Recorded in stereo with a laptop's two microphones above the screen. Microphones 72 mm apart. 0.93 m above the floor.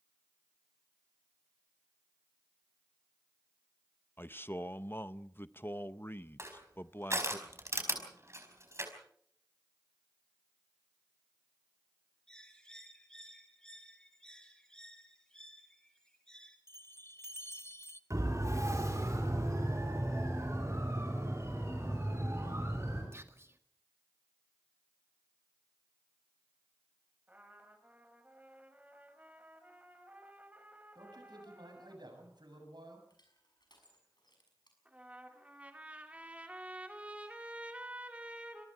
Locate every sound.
4.2 s a man speaking: 30° left (ahead or behind), 0.6 m
6.4 s crushing: 40° right (ahead or behind), 5 m
12.3 s a bird: 10° left (ahead or behind), 2.5 m
16.7 s a bell: 35° left (ahead or behind), 0.8 m
18.1 s a siren: 50° right (ahead or behind), 3.5 m; by 23.0 s 40° right (ahead or behind), 8 m
23.1 s whispering: 40° right (ahead or behind), 1.9 m
27.3 s a trumpet: 20° right (ahead or behind), 4.5 m
30.9 s a man speaking: 80° right, 8 m
33.1 s crushing: 80° left, 6.5 m
34.9 s a trumpet: 20° right (ahead or behind), 2 m